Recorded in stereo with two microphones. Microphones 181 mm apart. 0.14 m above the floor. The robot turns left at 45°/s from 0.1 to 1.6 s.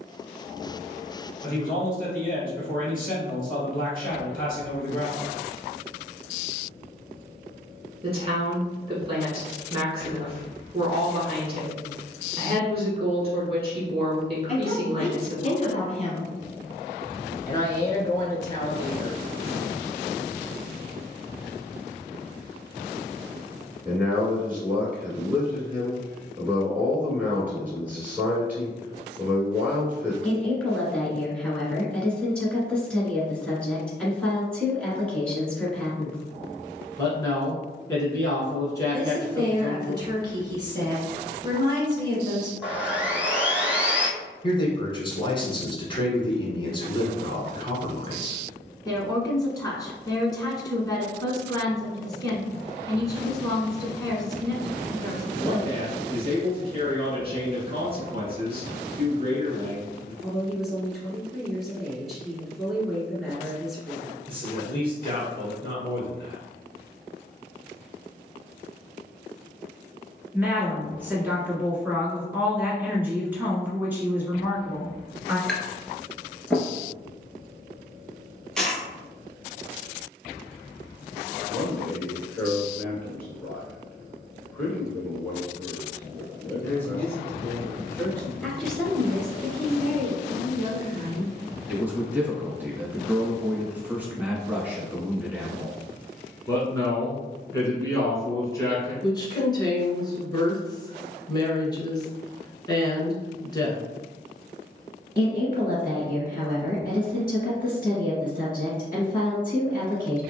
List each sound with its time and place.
1.4 s a man speaking: 20° left (ahead or behind), 1.5 m; by 5.3 s 15° left (ahead or behind), 1.5 m
8.0 s a woman speaking: 30° right (ahead or behind), 1.3 m
14.5 s a woman speaking: 35° left (ahead or behind), 1.3 m
17.5 s a woman speaking: 20° left (ahead or behind), 1.8 m
23.9 s a man speaking: 10° right (ahead or behind), 1.9 m
30.2 s a woman speaking: 5° left (ahead or behind), 1.6 m
37.0 s a man speaking: 20° left (ahead or behind), 1.2 m
38.9 s a woman speaking: 25° right (ahead or behind), 1.8 m
42.6 s sawing: 5° right (ahead or behind), 0.9 m
44.4 s a man speaking: 25° left (ahead or behind), 1.1 m
48.9 s a woman speaking: 20° left (ahead or behind), 1.1 m
55.4 s a man speaking: 30° right (ahead or behind), 1.9 m
60.2 s a woman speaking: centre (ahead or behind), 1.8 m
64.3 s a man speaking: 30° right (ahead or behind), 1.4 m
70.3 s a woman speaking: 10° right (ahead or behind), 1.5 m
75.5 s tapping: 5° left (ahead or behind), 1.0 m
78.6 s a dropped coin: 5° left (ahead or behind), 1.1 m
81.5 s a man speaking: 10° left (ahead or behind), 1.5 m
86.6 s a man speaking: 10° left (ahead or behind), 1.2 m
88.4 s a woman speaking: 5° left (ahead or behind), 1.8 m
90.2 s a woman speaking: 20° right (ahead or behind), 2.0 m
91.7 s a man speaking: 10° right (ahead or behind), 1.1 m
96.5 s a man speaking: 15° left (ahead or behind), 1.3 m
99.0 s a woman speaking: 20° left (ahead or behind), 1.2 m
105.2 s a woman speaking: 20° left (ahead or behind), 1.4 m